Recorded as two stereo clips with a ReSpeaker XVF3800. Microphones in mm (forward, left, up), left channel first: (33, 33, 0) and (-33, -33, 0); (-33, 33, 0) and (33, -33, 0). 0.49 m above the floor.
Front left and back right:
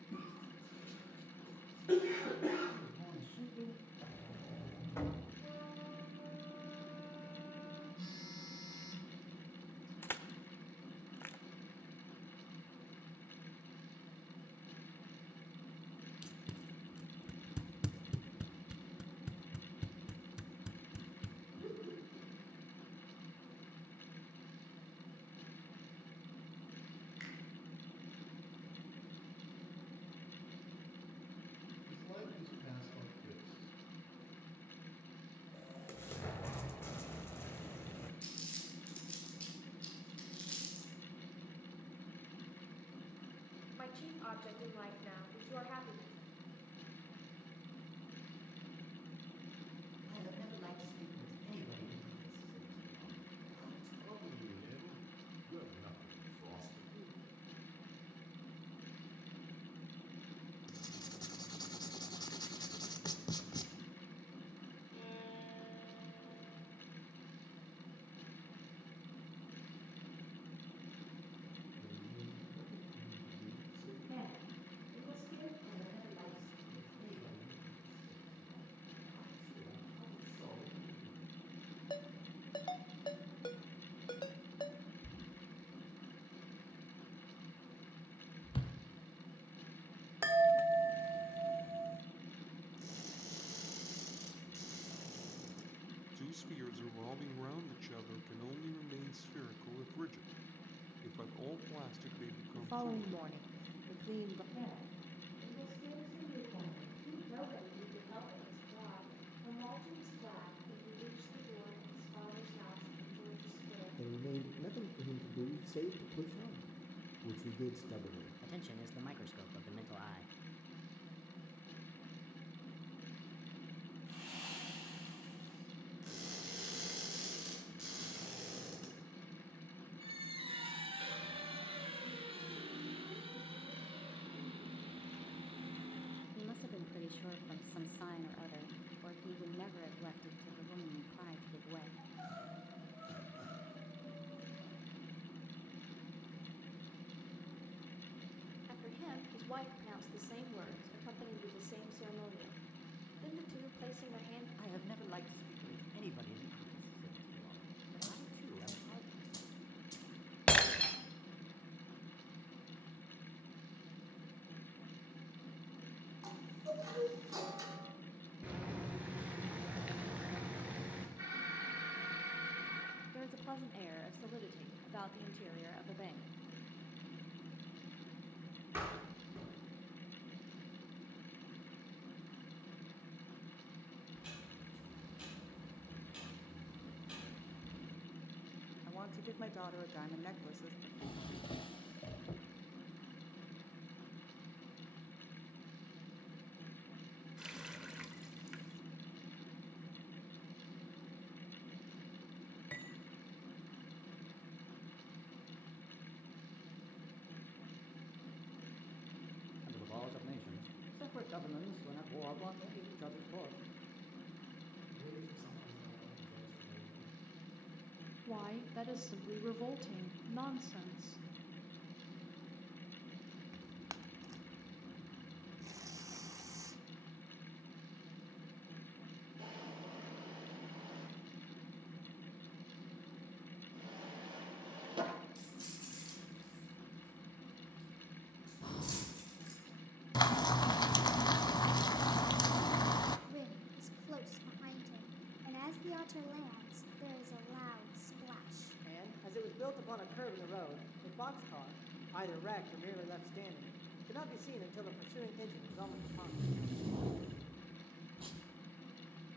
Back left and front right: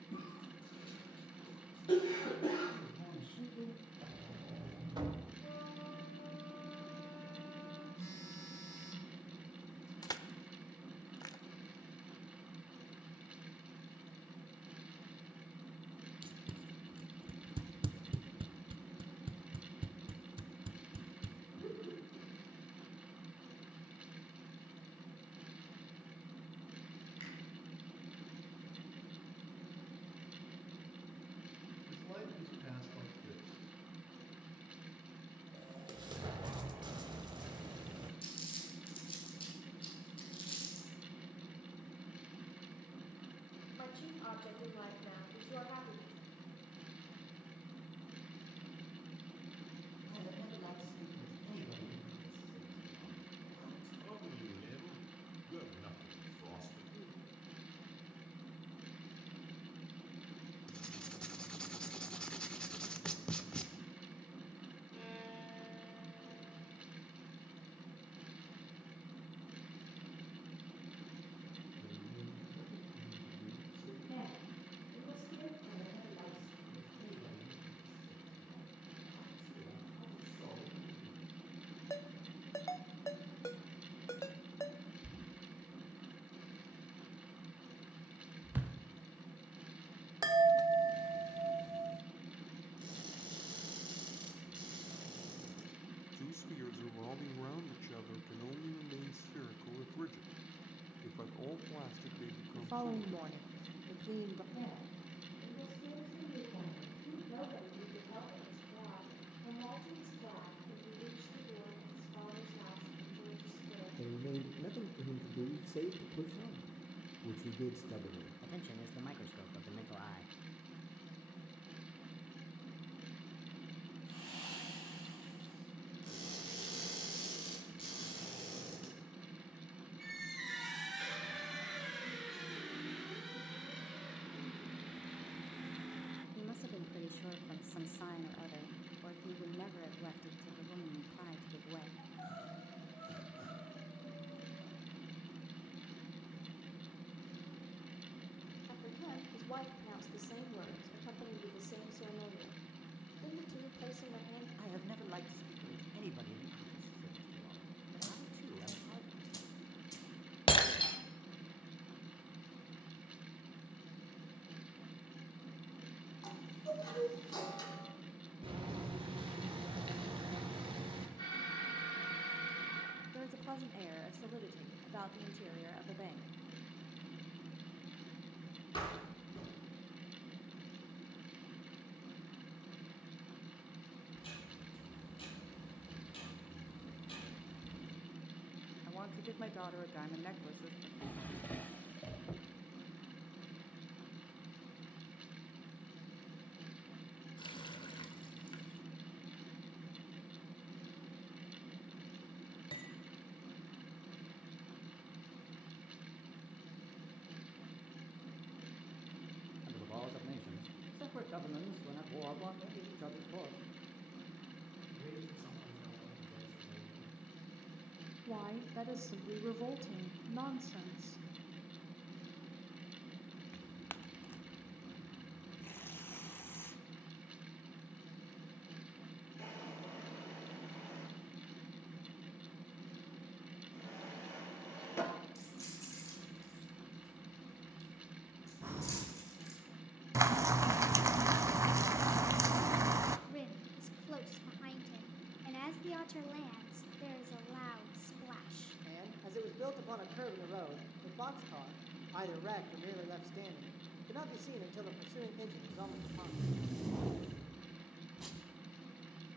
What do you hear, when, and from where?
0.1 s a cough: 115° left, 8.5 m
2.7 s a man speaking: 110° left, 2.5 m
4.0 s a sliding door: 15° right, 1.8 m
5.4 s a flute: 110° left, 5 m
8.0 s a phone buzzing: 80° left, 3 m
10.0 s crushing: 105° left, 0.9 m
16.2 s tape being pulled: 55° right, 0.9 m
21.6 s laughter: straight behind, 4 m
27.2 s a finger snap: 135° left, 6 m
31.9 s a man speaking: 40° left, 3 m
35.5 s an explosion: 15° right, 2 m
38.2 s crumpling: 120° left, 4.5 m
43.8 s a woman speaking: 125° left, 2 m
50.1 s a man speaking: 135° left, 9 m
54.0 s a man speaking: 145° right, 1.8 m
60.7 s writing: 60° left, 1.3 m
64.9 s a violin: 50° left, 3 m
71.8 s a man speaking: 145° left, 6.5 m
74.1 s a woman speaking: 160° left, 6 m
75.6 s a man speaking: 145° left, 9 m
81.9 s a ringtone: 80° left, 0.9 m
85.0 s a thud: 25° left, 1.3 m
90.2 s a chime: 80° right, 0.9 m
92.8 s crushing: 15° right, 5 m
96.2 s a man speaking: 135° left, 0.8 m
102.5 s a woman speaking: 85° right, 0.9 m
104.5 s a woman speaking: 125° left, 3 m
107.3 s a woman speaking: 145° left, 9.5 m
114.0 s a man speaking: 90° left, 1.0 m
118.4 s a man speaking: 150° left, 0.7 m
124.1 s sawing: 140° left, 8 m
126.0 s crushing: 145° left, 6.5 m
130.0 s a squeak: 135° right, 1.6 m
136.3 s a woman speaking: 100° left, 0.7 m
142.0 s crying: 140° left, 9 m
148.7 s a woman speaking: 150° left, 1.6 m
154.6 s a man speaking: 5° right, 1.1 m
158.0 s a dropped coin: 90° left, 2 m
160.5 s breaking glass: 120° left, 1.6 m
166.2 s a chime: 175° left, 4 m
168.4 s boiling: 60° right, 2.5 m
171.2 s an alarm: 165° left, 6 m
173.1 s a woman speaking: 15° right, 0.9 m
178.7 s a door slam: 160° left, 7.5 m
184.2 s ticking: 145° left, 5 m
188.9 s a woman speaking: 75° left, 0.9 m
190.8 s a drawer: 65° left, 0.8 m
197.4 s a running tap: 145° left, 1.0 m
202.7 s cutlery clinking: 120° left, 1.4 m
209.7 s a man speaking: 5° left, 1.1 m
214.9 s a man speaking: 115° right, 6 m
218.3 s a woman speaking: 60° right, 0.8 m
223.5 s tearing paper: 170° right, 0.5 m
229.4 s a drawer: 160° right, 4 m
235.3 s keys jangling: 85° left, 7 m
238.6 s breathing: 20° left, 1.5 m
240.1 s frying: 10° left, 0.7 m
243.3 s a woman speaking: 150° right, 0.9 m
248.8 s a man speaking: 10° right, 1.3 m
255.7 s tape being pulled: 130° right, 2.5 m